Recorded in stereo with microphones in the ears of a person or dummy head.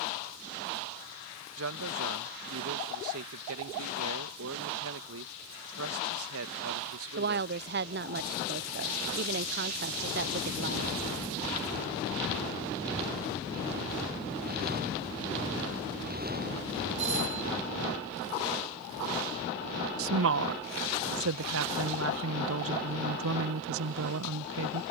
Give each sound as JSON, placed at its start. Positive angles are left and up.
{"t": 1.6, "sound": "a man speaking", "side_deg": -80}
{"t": 7.2, "sound": "a woman speaking", "side_deg": -50}
{"t": 17.0, "sound": "a doorbell", "side_deg": -40}
{"t": 20.0, "sound": "a woman speaking", "side_deg": -75}